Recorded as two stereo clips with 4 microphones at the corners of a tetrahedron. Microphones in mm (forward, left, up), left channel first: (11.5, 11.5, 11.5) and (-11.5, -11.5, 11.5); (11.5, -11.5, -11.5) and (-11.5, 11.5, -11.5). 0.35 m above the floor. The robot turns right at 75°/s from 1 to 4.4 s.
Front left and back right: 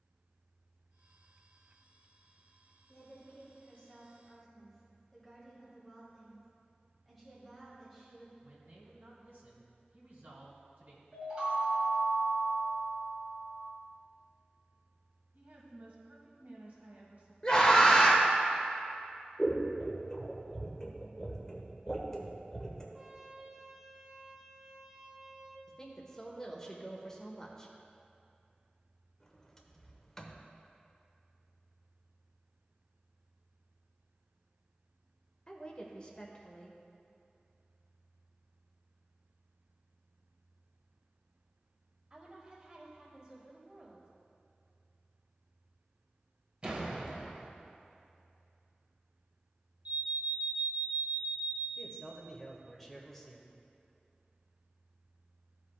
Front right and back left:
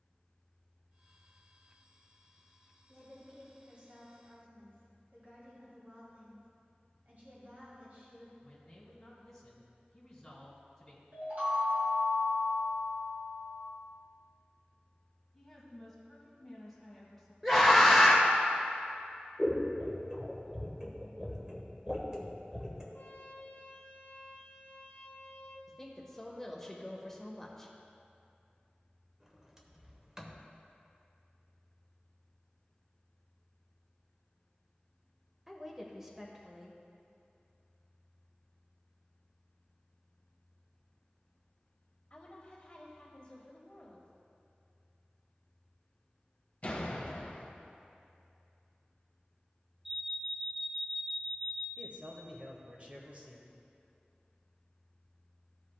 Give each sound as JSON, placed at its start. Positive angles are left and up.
{"t": 2.9, "sound": "a woman speaking", "azimuth_deg": 20, "distance_m": 2.0}
{"t": 8.4, "sound": "a man speaking", "azimuth_deg": -130, "distance_m": 1.8}
{"t": 11.1, "sound": "a chime", "azimuth_deg": 165, "distance_m": 2.0}
{"t": 15.3, "sound": "a woman speaking", "azimuth_deg": -130, "distance_m": 2.0}
{"t": 17.4, "sound": "a scream", "azimuth_deg": 70, "distance_m": 1.3}
{"t": 19.4, "sound": "scissors", "azimuth_deg": 100, "distance_m": 1.1}
{"t": 22.9, "sound": "a trumpet", "azimuth_deg": -65, "distance_m": 1.1}
{"t": 25.7, "sound": "a woman speaking", "azimuth_deg": 15, "distance_m": 0.9}
{"t": 29.2, "sound": "a sliding door", "azimuth_deg": 90, "distance_m": 0.8}
{"t": 35.5, "sound": "a woman speaking", "azimuth_deg": 65, "distance_m": 1.0}
{"t": 42.1, "sound": "a woman speaking", "azimuth_deg": -85, "distance_m": 1.8}
{"t": 46.6, "sound": "a door slam", "azimuth_deg": -85, "distance_m": 1.1}
{"t": 49.9, "sound": "an alarm", "azimuth_deg": -155, "distance_m": 1.3}
{"t": 51.8, "sound": "a man speaking", "azimuth_deg": 120, "distance_m": 1.2}